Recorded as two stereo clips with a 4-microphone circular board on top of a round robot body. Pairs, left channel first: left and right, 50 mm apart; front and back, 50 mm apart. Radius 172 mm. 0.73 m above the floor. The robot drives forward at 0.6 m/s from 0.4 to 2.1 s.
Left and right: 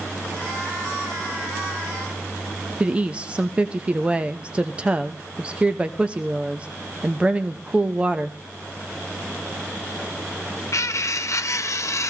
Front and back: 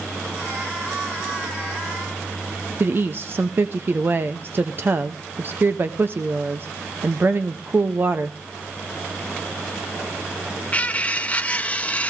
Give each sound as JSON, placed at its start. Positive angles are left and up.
{"t": 2.8, "sound": "a woman speaking", "azimuth_deg": -150, "distance_m": 1.0}
{"t": 10.7, "sound": "cutlery clinking", "azimuth_deg": 65, "distance_m": 0.6}